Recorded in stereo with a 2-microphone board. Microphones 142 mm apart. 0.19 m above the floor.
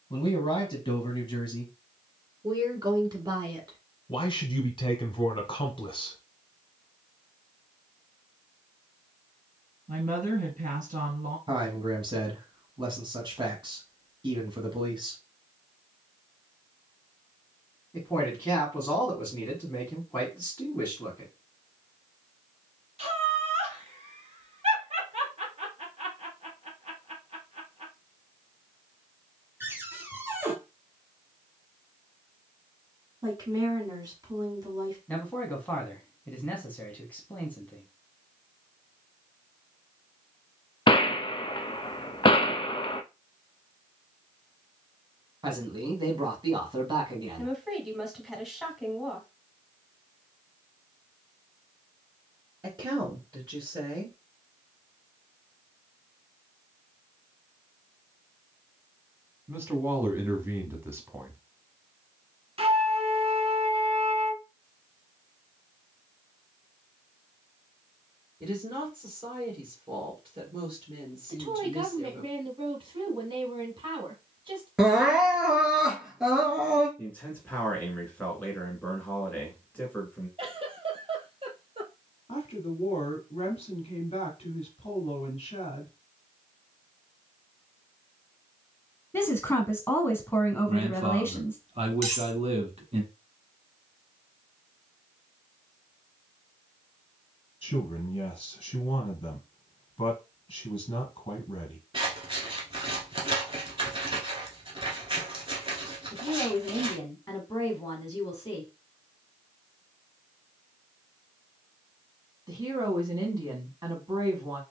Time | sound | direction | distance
0.1 | a man speaking | 35° left (ahead or behind) | 1.7 m
2.4 | a woman speaking | 30° right (ahead or behind) | 1.8 m
4.1 | a man speaking | 35° left (ahead or behind) | 1.2 m
9.9 | a woman speaking | 65° right (ahead or behind) | 3 m
11.5 | a man speaking | 35° right (ahead or behind) | 1.4 m
17.9 | a man speaking | 15° left (ahead or behind) | 1.9 m
23.0 | laughter | 50° right (ahead or behind) | 2.5 m
29.6 | a cupboard door | 15° right (ahead or behind) | 1.2 m
33.2 | a woman speaking | 25° right (ahead or behind) | 1.5 m
35.1 | a man speaking | 10° left (ahead or behind) | 1.3 m
40.9 | a gunshot | 40° left (ahead or behind) | 0.5 m
45.4 | a man speaking | 35° right (ahead or behind) | 1.5 m
47.4 | a woman speaking | centre (ahead or behind) | 1.7 m
52.6 | a woman speaking | 30° right (ahead or behind) | 2 m
59.5 | a man speaking | 15° right (ahead or behind) | 1.2 m
62.6 | a flute | 45° right (ahead or behind) | 0.6 m
68.4 | a woman speaking | 35° right (ahead or behind) | 2.5 m
71.3 | a woman speaking | 35° right (ahead or behind) | 1.6 m
74.8 | crying | 5° right (ahead or behind) | 1.5 m
77.0 | a man speaking | 10° left (ahead or behind) | 2.0 m
80.4 | a giggle | 40° right (ahead or behind) | 1.0 m
82.3 | a woman speaking | 45° left (ahead or behind) | 1.8 m
89.1 | a woman speaking | 15° left (ahead or behind) | 1.3 m
90.6 | a man speaking | 50° right (ahead or behind) | 1.6 m
92.0 | cutlery clinking | 5° left (ahead or behind) | 1.3 m
97.6 | a man speaking | 40° left (ahead or behind) | 2.5 m
101.9 | scissors | 40° right (ahead or behind) | 1.4 m
106.1 | a woman speaking | 25° left (ahead or behind) | 1.1 m
112.5 | a woman speaking | 30° right (ahead or behind) | 1.8 m